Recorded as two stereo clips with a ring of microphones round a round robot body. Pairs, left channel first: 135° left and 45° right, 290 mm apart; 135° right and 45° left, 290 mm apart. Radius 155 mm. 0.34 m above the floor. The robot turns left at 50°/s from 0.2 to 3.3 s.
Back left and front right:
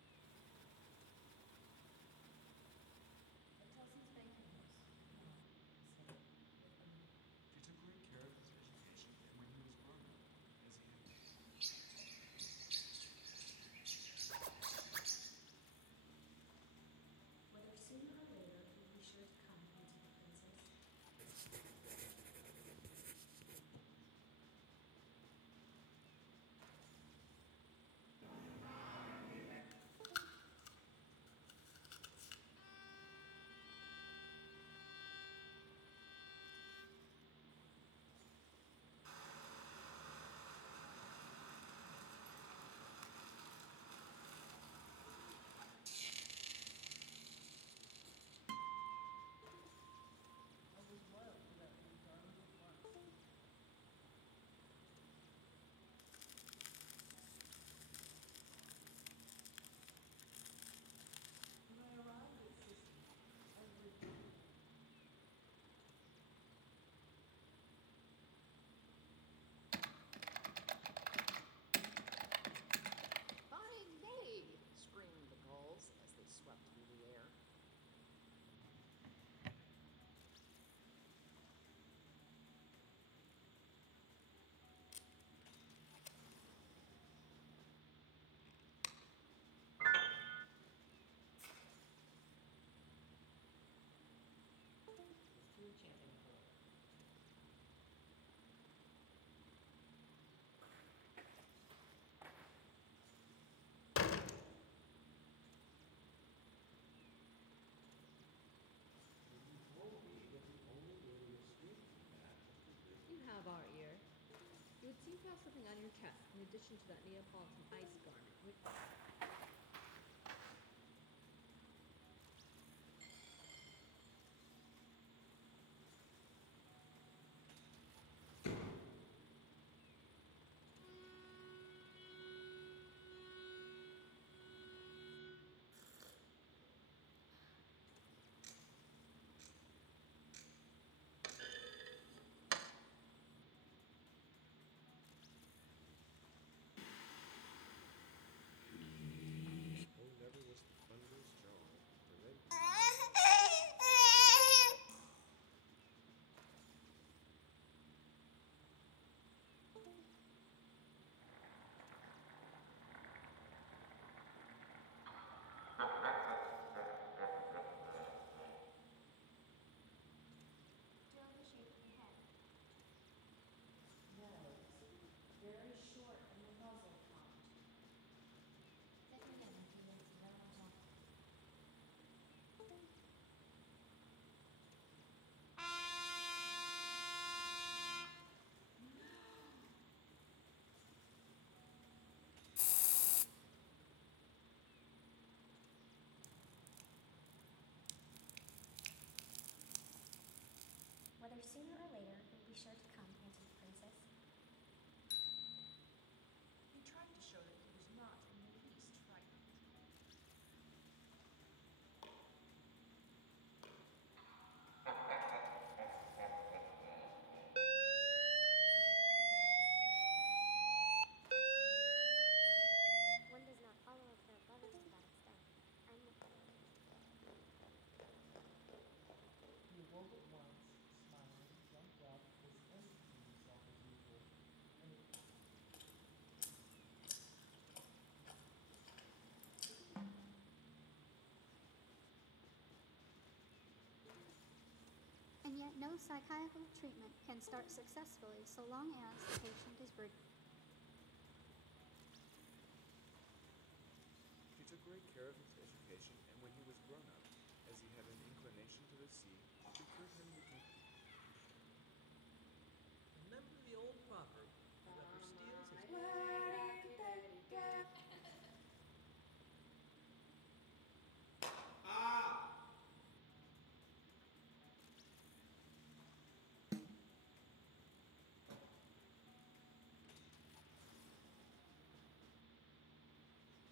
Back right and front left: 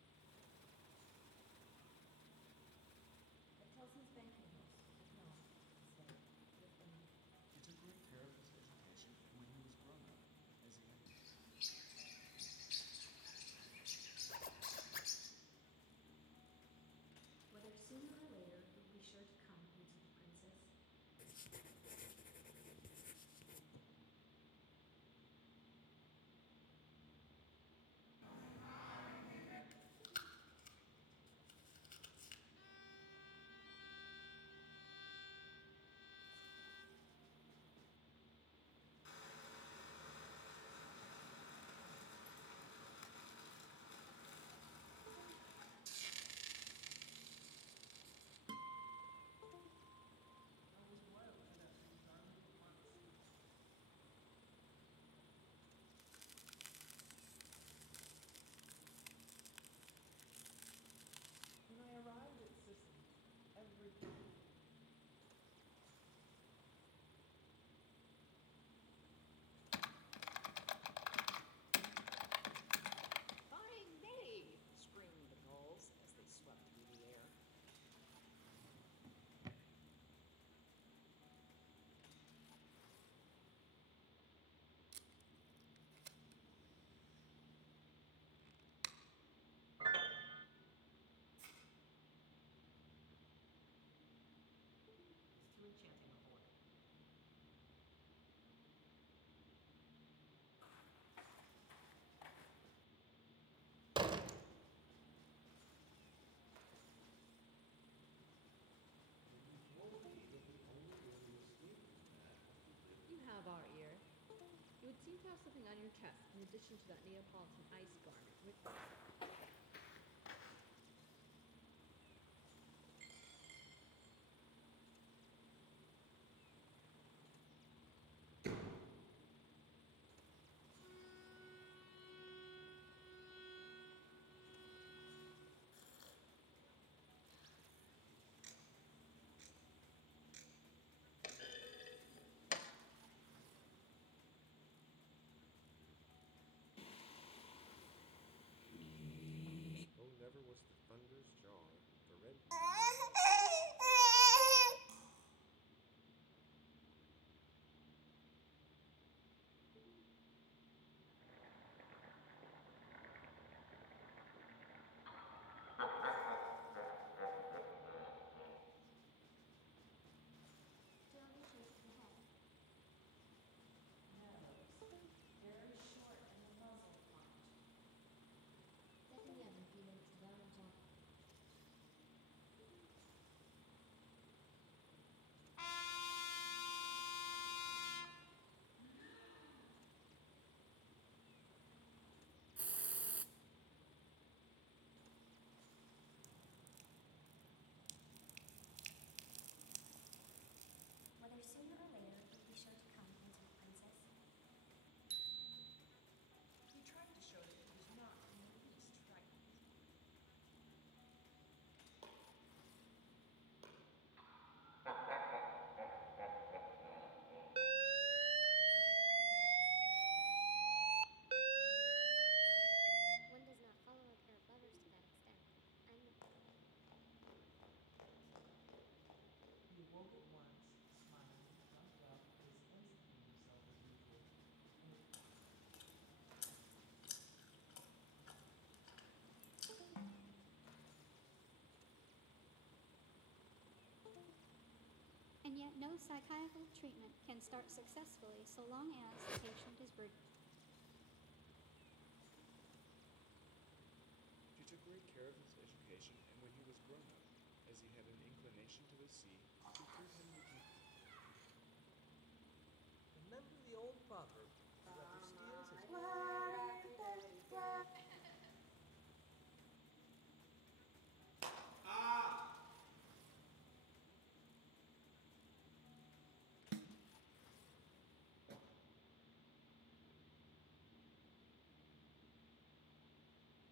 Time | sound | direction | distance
3.6 | a woman speaking | 50° right | 8 m
6.1 | a microwave | 145° right | 0.9 m
7.5 | a man speaking | 30° right | 2.5 m
11.1 | a bird | 115° right | 3 m
14.3 | a zipper | 85° right | 1.2 m
17.5 | a woman speaking | 140° left | 5.5 m
21.2 | writing | 90° right | 1.0 m
23.7 | a whoosh | 175° left | 2.5 m
28.2 | singing | 110° right | 3.5 m
29.7 | chewing | 165° left | 1.9 m
32.6 | a violin | 175° left | 1.6 m
39.0 | crushing | 85° right | 3.5 m
45.9 | frying | 20° left | 1.7 m
48.5 | a guitar | 30° right | 1.1 m
50.7 | a woman speaking | 60° left | 3 m
56.0 | a crack | 135° left | 0.6 m
61.7 | a woman speaking | 50° right | 2.5 m
64.0 | a door slam | 115° left | 5 m
69.7 | typing on a keyboard | 105° right | 0.8 m
73.5 | a woman speaking | 100° right | 1.5 m
78.6 | a drawer | 35° right | 0.8 m
84.9 | tape being pulled | 80° left | 1.1 m
89.8 | a piano | 25° right | 0.6 m
91.4 | a thud | 45° left | 8.5 m
95.3 | a man speaking | 65° left | 4 m
100.6 | footsteps | 95° right | 2.0 m
104.0 | a door slam | 115° left | 1.2 m
109.3 | a man speaking | 5° left | 7.5 m
113.1 | a woman speaking | 90° left | 1.0 m
118.6 | footsteps | 35° right | 1.2 m
123.0 | a dropped coin | 30° left | 5 m
128.4 | a door slam | 100° left | 5.5 m
130.8 | a violin | 155° left | 9.5 m
135.7 | a gasp | 125° right | 3.5 m
138.4 | ticking | 5° right | 3 m
141.2 | a clunk | 75° right | 1.2 m
146.8 | singing | 160° left | 0.5 m
150.0 | a man speaking | 35° right | 1.2 m
152.5 | a baby crying | 120° left | 0.5 m
154.9 | cutlery clinking | 75° left | 6 m
161.1 | boiling | 20° right | 3 m
165.1 | laughter | 90° right | 4.5 m
171.1 | a woman speaking | 55° right | 3.5 m
174.1 | a woman speaking | 35° left | 8.5 m
179.1 | a woman speaking | 40° right | 6.5 m
185.6 | a trumpet | 135° right | 2.5 m
188.8 | a gasp | 155° right | 9 m
192.6 | a hiss | 130° left | 0.6 m
196.2 | dripping | 20° right | 0.9 m
201.2 | a woman speaking | 140° right | 3 m
205.1 | a bicycle bell | 115° left | 3 m
206.7 | a woman speaking | 85° right | 2.5 m
212.0 | chopping | 115° left | 6.5 m
214.2 | laughter | 40° right | 7.5 m
217.6 | an alarm | straight ahead | 0.6 m
223.3 | a woman speaking | 25° left | 1.0 m
226.2 | running footsteps | 175° right | 5 m
229.7 | a woman speaking | 25° left | 2.5 m
235.1 | chewing | 165° right | 2.5 m
240.0 | a snare drum | 135° right | 4.5 m
245.4 | a woman speaking | 15° left | 0.9 m
249.1 | a whoosh | 50° right | 1.2 m
254.6 | a man speaking | 30° left | 1.3 m
259.6 | a squeak | 70° left | 2.5 m
263.1 | a man speaking | 60° right | 1.5 m
264.9 | singing | 110° left | 1.0 m
267.9 | laughter | 65° left | 4 m
271.4 | a scream | 85° left | 7 m
276.7 | a snare drum | 35° left | 1.2 m
278.5 | a door slam | 10° right | 5 m